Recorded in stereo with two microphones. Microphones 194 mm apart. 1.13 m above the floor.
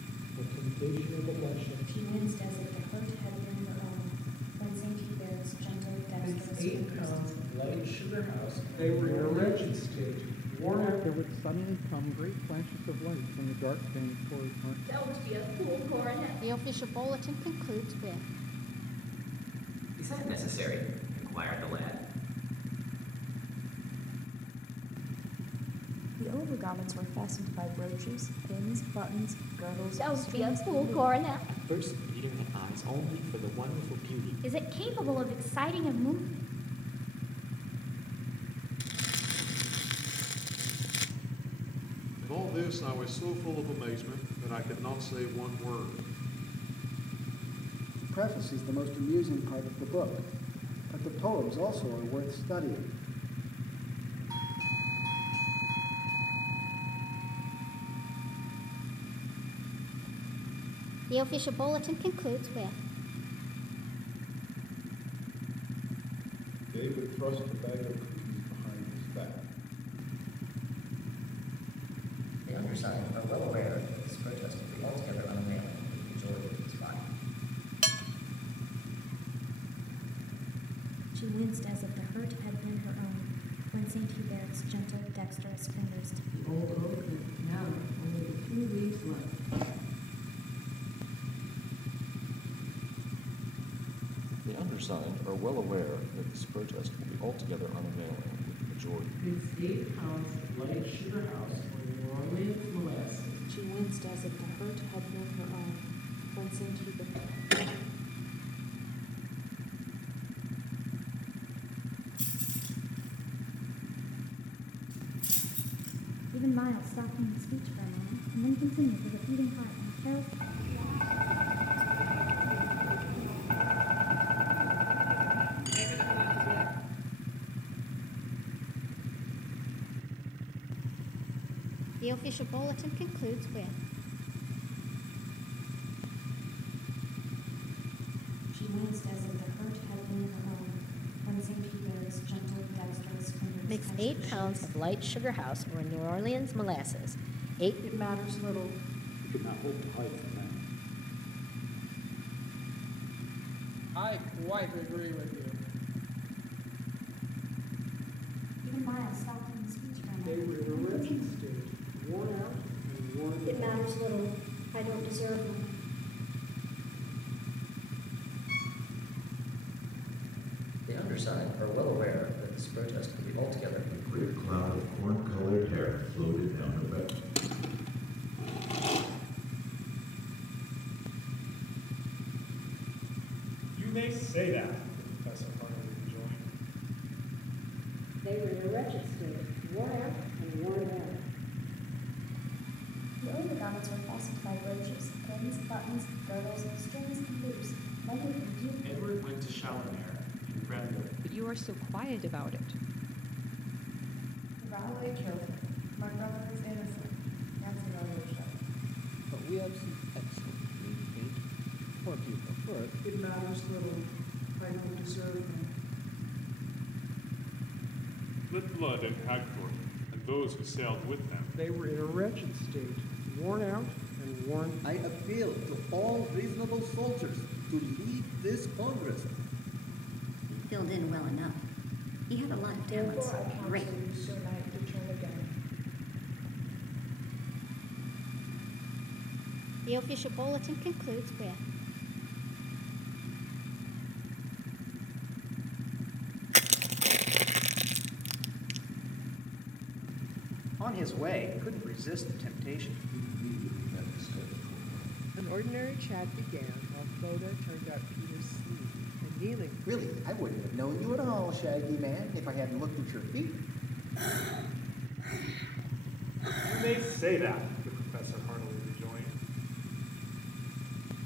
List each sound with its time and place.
0.4 s a man speaking: 35° left (ahead or behind), 3.5 m
1.9 s a woman speaking: 45° left (ahead or behind), 7 m
6.2 s a woman speaking: 50° left (ahead or behind), 6.5 m
8.8 s a woman speaking: 20° left (ahead or behind), 8 m
11.0 s a man speaking: 45° left (ahead or behind), 0.7 m
14.9 s a woman speaking: 75° right (ahead or behind), 3 m
16.4 s a woman speaking: 20° right (ahead or behind), 1.0 m
20.0 s a man speaking: 10° right (ahead or behind), 10 m
26.2 s a woman speaking: 15° right (ahead or behind), 1.7 m
30.0 s a woman speaking: centre (ahead or behind), 1.3 m
31.5 s a man speaking: 30° right (ahead or behind), 3 m
34.4 s a woman speaking: 5° right (ahead or behind), 2.5 m
38.8 s crumpling: 75° left (ahead or behind), 0.8 m
42.2 s a man speaking: 5° left (ahead or behind), 3.5 m
48.0 s a man speaking: 25° left (ahead or behind), 2.5 m
54.3 s a doorbell: 15° right (ahead or behind), 1.3 m
61.1 s a woman speaking: 25° right (ahead or behind), 0.9 m
66.7 s a man speaking: 30° left (ahead or behind), 5.5 m
72.5 s a man speaking: 75° left (ahead or behind), 7.5 m
77.8 s dishes clattering: 45° right (ahead or behind), 1.3 m
81.2 s a woman speaking: 65° right (ahead or behind), 2 m
86.3 s a woman speaking: 25° left (ahead or behind), 8.5 m
89.5 s a door slam: 25° right (ahead or behind), 1.4 m
94.5 s a man speaking: 35° right (ahead or behind), 1.9 m
99.2 s a woman speaking: 10° right (ahead or behind), 9 m
103.5 s a woman speaking: 25° left (ahead or behind), 4 m
107.1 s an alarm: 80° right, 4 m
112.2 s keys jangling: 25° left (ahead or behind), 9 m
116.3 s a woman speaking: 70° left (ahead or behind), 1.4 m
120.4 s tapping: 45° right (ahead or behind), 2.0 m
125.7 s a clink: 15° right (ahead or behind), 8 m
132.0 s a woman speaking: 40° left (ahead or behind), 0.8 m
138.5 s a woman speaking: 35° left (ahead or behind), 8 m
143.7 s a woman speaking: centre (ahead or behind), 0.9 m
147.8 s a woman speaking: 5° left (ahead or behind), 3 m
149.2 s a man speaking: 60° left (ahead or behind), 3 m
153.9 s a woman speaking: 30° right (ahead or behind), 2.5 m
158.6 s a woman speaking: 20° left (ahead or behind), 8 m
160.2 s a woman speaking: 35° right (ahead or behind), 3.5 m
163.5 s a woman speaking: 40° right (ahead or behind), 5.5 m
168.5 s a violin: 50° left (ahead or behind), 2 m
170.9 s a man speaking: 75° left (ahead or behind), 5.5 m
173.9 s a man speaking: 15° right (ahead or behind), 10 m
177.1 s crushing: 35° left (ahead or behind), 3 m
183.8 s a man speaking: 40° left (ahead or behind), 6 m
188.2 s a woman speaking: 35° right (ahead or behind), 3.5 m
193.2 s a woman speaking: 20° left (ahead or behind), 7.5 m
198.8 s a man speaking: centre (ahead or behind), 8.5 m
201.2 s a woman speaking: 5° right (ahead or behind), 0.7 m
204.6 s a woman speaking: 25° left (ahead or behind), 7.5 m
209.3 s a man speaking: 30° left (ahead or behind), 0.9 m
213.0 s a woman speaking: 75° left (ahead or behind), 5 m
218.5 s a man speaking: 35° left (ahead or behind), 2.5 m
221.6 s a woman speaking: 5° right (ahead or behind), 1.4 m
224.8 s a man speaking: 55° right (ahead or behind), 2 m
230.5 s a woman speaking: 80° left, 2.5 m
232.9 s a woman speaking: centre (ahead or behind), 4 m
239.9 s a woman speaking: 35° right (ahead or behind), 0.7 m
246.5 s crushing: 35° right (ahead or behind), 0.6 m
250.8 s a man speaking: 5° left (ahead or behind), 3.5 m
253.1 s a man speaking: 20° left (ahead or behind), 7.5 m
255.4 s a woman speaking: 50° right (ahead or behind), 0.8 m
259.9 s a man speaking: 20° right (ahead or behind), 2.5 m
264.2 s a gasp: 65° right (ahead or behind), 1.1 m
266.6 s a man speaking: 10° right (ahead or behind), 4.5 m